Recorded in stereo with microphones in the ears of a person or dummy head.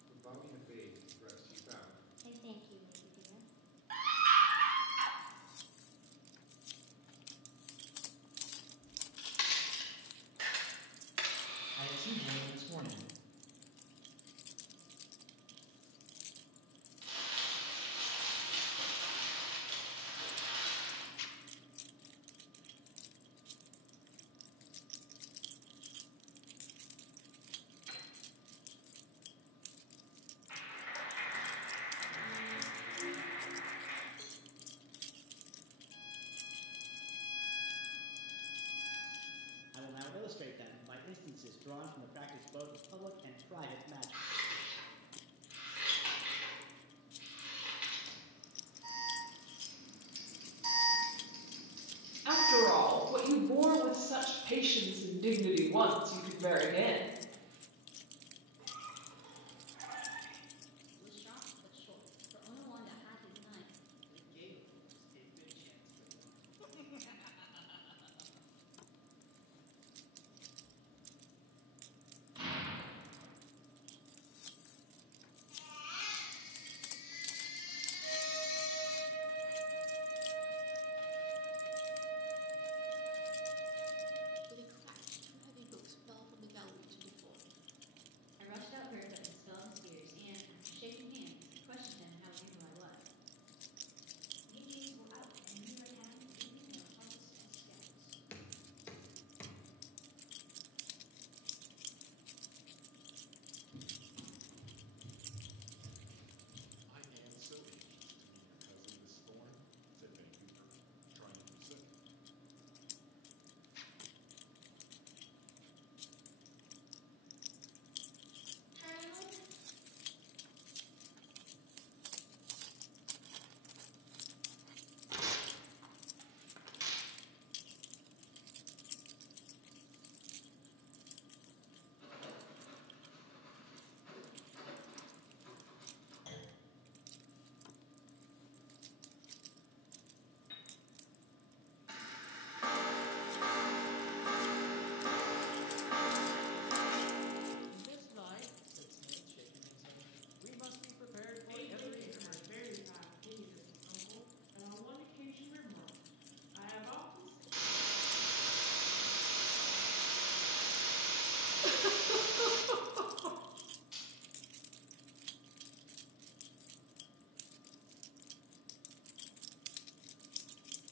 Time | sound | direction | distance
0.1 | a man speaking | 15° right (ahead or behind) | 1.3 m
2.2 | a woman speaking | 25° right (ahead or behind) | 0.8 m
3.9 | a scream | 40° right (ahead or behind) | 0.7 m
8.8 | a crack | 45° left (ahead or behind) | 1.3 m
10.4 | a camera shutter | 55° right (ahead or behind) | 1.4 m
11.8 | a man speaking | 45° right (ahead or behind) | 1.1 m
17.0 | crumpling | 30° right (ahead or behind) | 2 m
21.2 | a zipper | 55° left (ahead or behind) | 1.0 m
27.9 | a piano | 60° right (ahead or behind) | 1.4 m
30.5 | a clap | 15° right (ahead or behind) | 3.5 m
34.2 | a cowbell | 15° left (ahead or behind) | 0.7 m
35.9 | a violin | 20° left (ahead or behind) | 0.5 m
39.7 | a man speaking | 20° right (ahead or behind) | 0.5 m
44.1 | scissors | 10° right (ahead or behind) | 3 m
48.1 | an alarm | 30° right (ahead or behind) | 3 m
52.2 | a woman speaking | 70° right (ahead or behind) | 1.6 m
58.6 | a squeak | 70° right (ahead or behind) | 0.8 m
61.0 | a woman speaking | 30° left (ahead or behind) | 0.9 m
64.1 | a man speaking | 50° left (ahead or behind) | 3 m
66.6 | laughter | 25° left (ahead or behind) | 0.8 m
70.6 | chewing | 10° left (ahead or behind) | 0.9 m
72.3 | an explosion | 20° right (ahead or behind) | 1.1 m
75.5 | a baby crying | 85° left | 2.5 m
78.0 | a flute | 50° right (ahead or behind) | 0.7 m
84.5 | a woman speaking | 20° right (ahead or behind) | 0.7 m
88.4 | a woman speaking | 30° right (ahead or behind) | 1.6 m
94.5 | a woman speaking | 75° left (ahead or behind) | 2.0 m
98.3 | knocking | 10° left (ahead or behind) | 0.9 m
103.7 | a cupboard door | 40° right (ahead or behind) | 3.5 m
106.9 | a man speaking | 70° right (ahead or behind) | 1.0 m
113.7 | a zipper | 55° left (ahead or behind) | 0.7 m
118.7 | a child speaking | 30° right (ahead or behind) | 3 m
125.1 | tearing paper | 15° right (ahead or behind) | 0.6 m
132.0 | writing | 5° left (ahead or behind) | 3.5 m
136.3 | a clunk | 55° left (ahead or behind) | 1.2 m
140.5 | a piano | 15° left (ahead or behind) | 1.6 m
141.9 | a chime | 15° right (ahead or behind) | 0.9 m
147.7 | a man speaking | 65° left (ahead or behind) | 0.7 m
151.5 | a woman speaking | 55° left (ahead or behind) | 1.3 m
157.5 | a hiss | 70° right (ahead or behind) | 1.0 m
161.6 | a giggle | 15° right (ahead or behind) | 0.7 m
163.9 | a camera shutter | 5° right (ahead or behind) | 2.5 m